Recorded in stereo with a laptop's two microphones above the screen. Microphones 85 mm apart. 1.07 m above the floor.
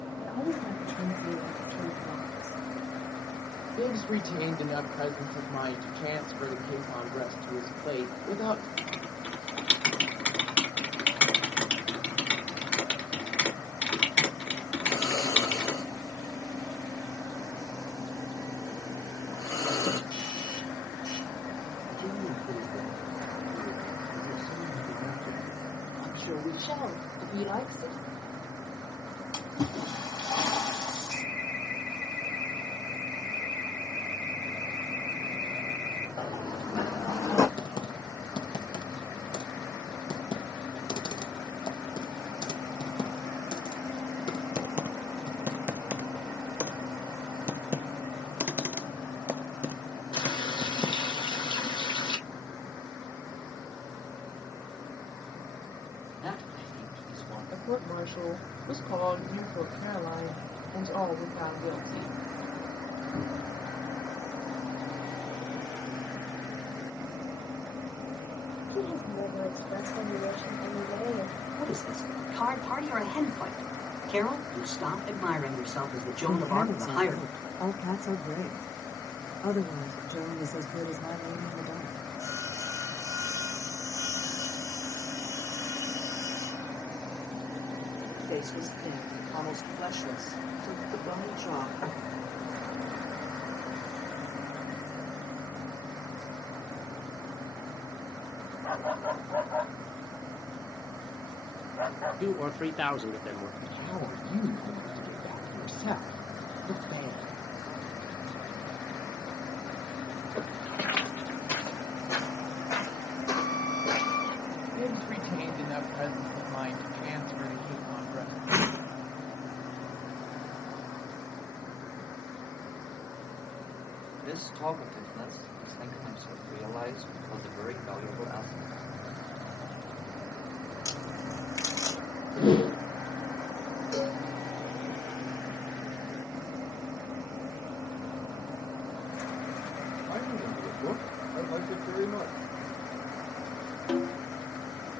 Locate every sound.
0.2 s a woman speaking: 30° left (ahead or behind), 2 m
3.8 s a woman speaking: 65° left (ahead or behind), 1.0 m
8.8 s writing: 10° left (ahead or behind), 2 m
14.8 s snoring: 45° left (ahead or behind), 2.5 m
20.1 s a doorbell: 70° left (ahead or behind), 3 m
21.9 s a man speaking: 55° left (ahead or behind), 1.9 m
26.0 s a woman speaking: 60° left (ahead or behind), 1.7 m
29.3 s a splash: 60° left (ahead or behind), 3.5 m
31.1 s an alarm: 15° left (ahead or behind), 1.1 m
36.2 s running footsteps: 65° left (ahead or behind), 3.5 m; by 37.5 s 35° left (ahead or behind), 3 m
37.6 s typing on a keyboard: 60° left (ahead or behind), 0.7 m
44.5 s typing on a keyboard: 20° right (ahead or behind), 0.5 m
50.1 s a running tap: 70° left (ahead or behind), 1.2 m
56.2 s a man speaking: 10° left (ahead or behind), 3 m
57.5 s a woman speaking: 70° left (ahead or behind), 1.7 m
63.1 s a cupboard door: 20° left (ahead or behind), 3 m
68.7 s a woman speaking: 45° left (ahead or behind), 2.5 m
71.6 s a man speaking: 5° left (ahead or behind), 3 m
76.2 s a woman speaking: 35° left (ahead or behind), 1.2 m
82.2 s sawing: 45° left (ahead or behind), 4 m
88.2 s a man speaking: 55° left (ahead or behind), 3.5 m
91.8 s knocking: 45° left (ahead or behind), 3.5 m
98.6 s a dog barking: 20° left (ahead or behind), 3.5 m
102.2 s a man speaking: 10° right (ahead or behind), 0.6 m
103.6 s a woman speaking: 65° left (ahead or behind), 0.8 m
110.3 s footsteps: 20° left (ahead or behind), 3.5 m; by 114.3 s 55° left (ahead or behind), 1.9 m
113.3 s a squeak: 70° left (ahead or behind), 3 m
114.8 s a woman speaking: 15° right (ahead or behind), 0.8 m
118.5 s a whoosh: 30° right (ahead or behind), 0.8 m
124.2 s a man speaking: 15° left (ahead or behind), 3 m
130.8 s a crack: 45° left (ahead or behind), 3.5 m
132.4 s a whoosh: 65° left (ahead or behind), 0.9 m
133.9 s a cowbell: 40° left (ahead or behind), 3.5 m
140.1 s a man speaking: 50° left (ahead or behind), 1.9 m
143.9 s a snare drum: 10° left (ahead or behind), 1.2 m